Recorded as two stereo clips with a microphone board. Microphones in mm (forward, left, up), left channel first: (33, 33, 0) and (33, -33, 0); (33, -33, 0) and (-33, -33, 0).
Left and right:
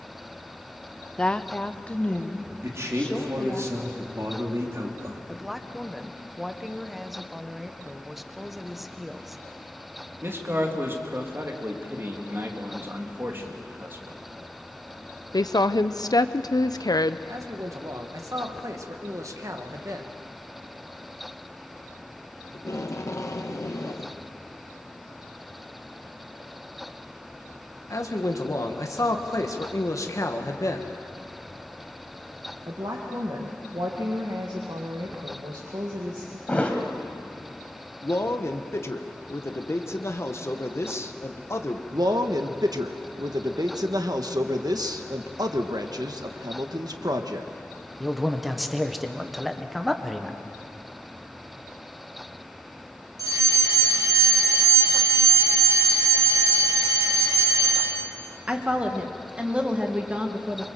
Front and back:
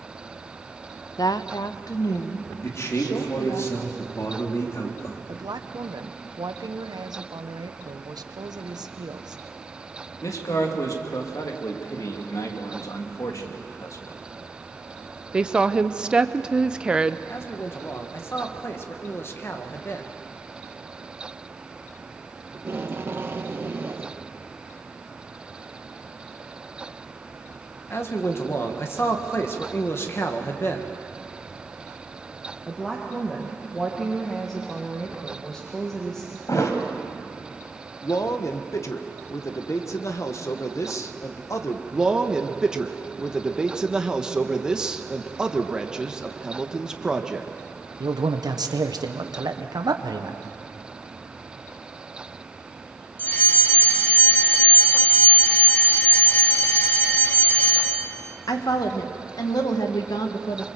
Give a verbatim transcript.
That afternoon, It shaped for shortly itself a after, bodily outcome. the black woman, wiping her hands upon her apron, was close at his heels. Miss Garth was prophetically pitying Magdalen's unfortunate husband. They saw him step into his carriage. As we went along, I saw a place where English cattle had been. As we went along, I saw a place where English cattle had been. The black woman, wiping her hands upon her apron, was close at his heels. Long and bitter were the debates in the House over this and other long and bitter were the debates in the House over this and other branches of Hamilton's project. The old woman downstairs didn't want to let me come up very well. I followed him, and little had we gone before the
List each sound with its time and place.
1.2 s a woman speaking: 15° left, 0.6 m
2.6 s a man speaking: 45° right, 3.5 m
5.3 s a woman speaking: straight behind, 1.3 m
10.2 s a man speaking: 35° right, 2.5 m
15.3 s a woman speaking: 105° left, 0.7 m
17.3 s a man speaking: 55° right, 1.8 m
22.5 s tape being pulled: 125° left, 1.2 m
27.9 s a man speaking: 50° left, 1.6 m
32.7 s a woman speaking: 85° right, 2 m
36.5 s a thud: 20° left, 2.5 m
38.0 s a man speaking: 40° left, 1.4 m
41.9 s a man speaking: 100° right, 1.5 m
48.0 s a man speaking: straight behind, 1.3 m
53.2 s a fire alarm: 65° right, 3 m
58.5 s a woman speaking: 20° right, 1.7 m